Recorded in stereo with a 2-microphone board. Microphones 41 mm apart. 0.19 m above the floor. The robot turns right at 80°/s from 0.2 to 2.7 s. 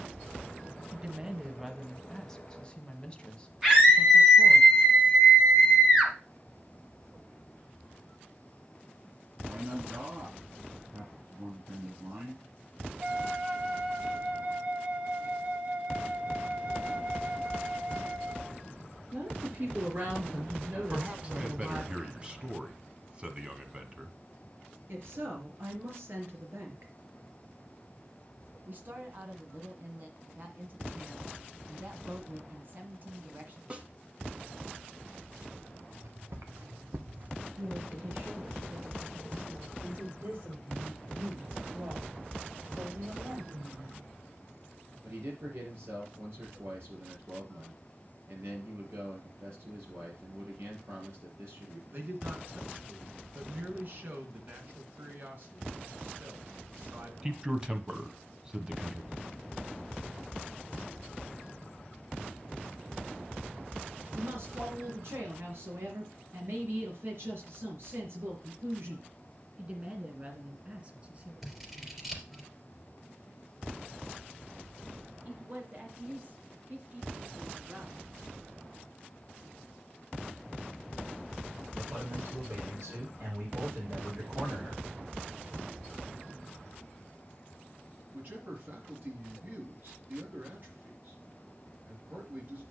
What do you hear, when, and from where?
0.9 s a woman speaking: 25° right (ahead or behind), 1.4 m; by 4.6 s 25° left (ahead or behind), 1.4 m
3.6 s a scream: 10° right (ahead or behind), 1.4 m
9.4 s a man speaking: 55° right (ahead or behind), 3 m
13.0 s a flute: 35° right (ahead or behind), 1.0 m
19.1 s a woman speaking: 45° right (ahead or behind), 3.5 m
20.9 s a man speaking: 25° right (ahead or behind), 1.3 m
24.9 s a woman speaking: 65° right (ahead or behind), 4 m
28.7 s a woman speaking: 50° right (ahead or behind), 2.5 m
33.7 s a snare drum: 25° right (ahead or behind), 1.6 m
35.9 s footsteps: 85° right, 2.5 m; by 37.4 s 30° right (ahead or behind), 0.7 m
37.6 s a woman speaking: 60° right (ahead or behind), 4 m
39.8 s a woman speaking: 50° right (ahead or behind), 6 m
45.0 s a man speaking: 70° right (ahead or behind), 4 m
51.9 s a man speaking: 50° right (ahead or behind), 2.5 m
57.2 s a man speaking: 20° right (ahead or behind), 1.1 m
64.2 s a woman speaking: 65° right (ahead or behind), 3.5 m
69.6 s a woman speaking: 30° right (ahead or behind), 3.5 m
71.4 s scissors: 5° right (ahead or behind), 3 m
75.2 s a woman speaking: 40° right (ahead or behind), 3 m
81.8 s a man speaking: 75° right (ahead or behind), 7 m
88.1 s a man speaking: 55° right (ahead or behind), 3.5 m